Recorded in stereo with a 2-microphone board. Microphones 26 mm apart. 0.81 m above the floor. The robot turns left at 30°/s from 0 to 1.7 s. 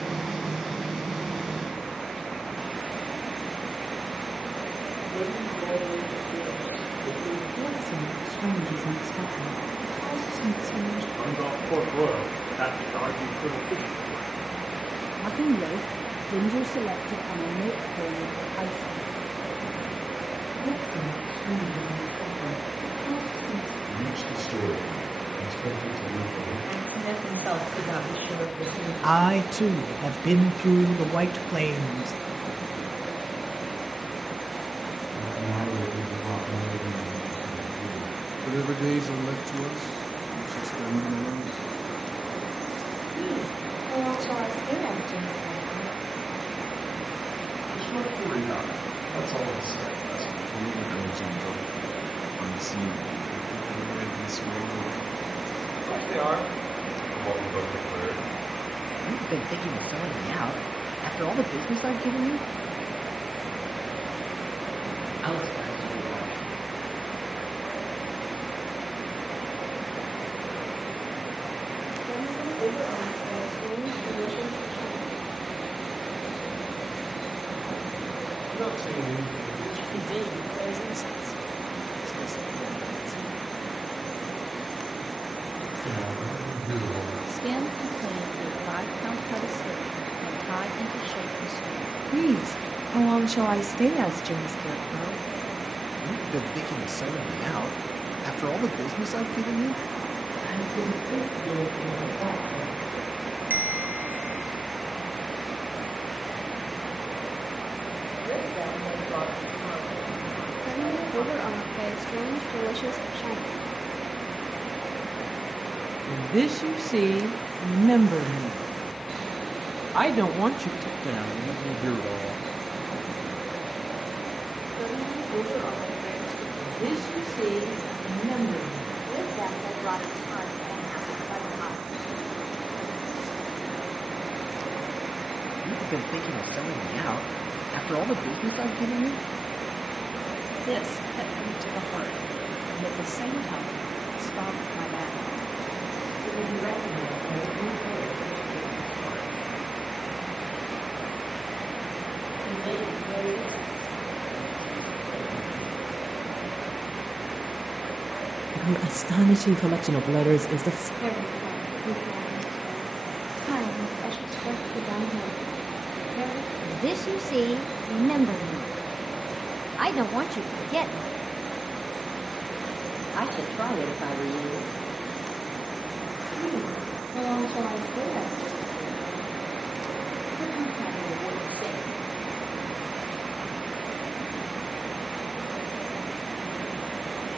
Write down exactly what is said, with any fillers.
Strangers unexpected. I'm not Port Royal. That's the argument for the fish. Nothing late. Ginger selected an innate feeling of ice. Reach the store. Expected to leave the I, too, have been through the White Plains. Whatever days are left to us, we should spend them alone. How long shall I stay at James? Just look for it out. That's all I'll say. That's what we need to go jump up unseen. Everybody can see all the way. Of course they are. What we both declared. You've been thinking of selling me out. After all the business I've given you? I was glad to do that. I'm not saying anything. It's pretty vague. There's insights. Skins contain a five-pound cut of silk and tied into shape with string. Please, how long shall I stay as Jimmy Scarecrow? You've been thinking of selling me out. After all the business I've given you? I've been thinking of that. Delicious, shiny. In this you see, remember me. I don't want you to sit down and leave me here at all. In this you see, remember me. With them they brought his heart and half by the hot. You've been thinking of selling me out after all the business I've given you? This cut me to the heart. And at the same time, stopped my mouth. It will be recognized as a new way of educating the heart. And they is very An astonishing collection of letters is the every time we have time as she strikes the downhill. This you see, remember me. I don't want you to forget me. I should try it if I were you. Please, how long shall I stay at James Scarecrow? What you having of what you say?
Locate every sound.
5.1 s a woman speaking: 85° left, 5.5 m
7.6 s a woman speaking: 5° right (ahead or behind), 7.5 m
11.2 s a man speaking: 45° left (ahead or behind), 1.9 m
15.2 s a woman speaking: 15° right (ahead or behind), 0.7 m
20.6 s a woman speaking: 40° left (ahead or behind), 8.5 m
23.9 s a man speaking: 5° right (ahead or behind), 7.5 m
26.7 s a woman speaking: 65° right (ahead or behind), 4 m
29.0 s a man speaking: 20° left (ahead or behind), 0.8 m
35.1 s a man speaking: 75° left (ahead or behind), 5.5 m
38.5 s a man speaking: 15° right (ahead or behind), 0.9 m
43.1 s a woman speaking: 25° left (ahead or behind), 4.5 m
47.8 s a man speaking: 35° left (ahead or behind), 5.5 m
50.5 s a man speaking: 25° right (ahead or behind), 1.2 m
55.7 s a man speaking: 55° right (ahead or behind), 3.5 m
59.0 s a man speaking: 40° right (ahead or behind), 1.0 m
65.2 s a man speaking: 40° right (ahead or behind), 7 m
72.1 s a woman speaking: 5° left (ahead or behind), 3.5 m
78.5 s a man speaking: 35° right (ahead or behind), 3.5 m
79.9 s a man speaking: 5° left (ahead or behind), 1.1 m
85.6 s a man speaking: 80° right, 4.5 m
87.3 s a woman speaking: 30° left (ahead or behind), 0.7 m
92.1 s a woman speaking: 10° right (ahead or behind), 1.1 m
96.0 s a man speaking: 15° left (ahead or behind), 1.0 m
100.4 s a woman speaking: 50° left (ahead or behind), 5 m
103.5 s a bell: 85° right, 2.5 m
108.2 s a woman speaking: 65° left (ahead or behind), 3.5 m
110.7 s a woman speaking: 10° right (ahead or behind), 1.1 m
116.1 s a woman speaking: 5° right (ahead or behind), 0.8 m
120.8 s a man speaking: 25° left (ahead or behind), 1.1 m
124.8 s a woman speaking: 40° left (ahead or behind), 2.5 m
126.5 s a woman speaking: 30° left (ahead or behind), 2.5 m
129.1 s a woman speaking: 35° left (ahead or behind), 2 m
135.6 s a man speaking: 45° left (ahead or behind), 1.0 m
140.7 s a woman speaking: 20° left (ahead or behind), 1.6 m
146.2 s a woman speaking: 50° left (ahead or behind), 8.5 m
152.5 s a man speaking: 40° left (ahead or behind), 5 m
158.5 s a woman speaking: 15° right (ahead or behind), 0.6 m
161.0 s a woman speaking: 35° left (ahead or behind), 2 m
166.6 s a woman speaking: 20° right (ahead or behind), 0.9 m
173.2 s a woman speaking: 75° left (ahead or behind), 1.2 m
176.4 s a woman speaking: 25° right (ahead or behind), 2.5 m
180.4 s a woman speaking: 60° right (ahead or behind), 3 m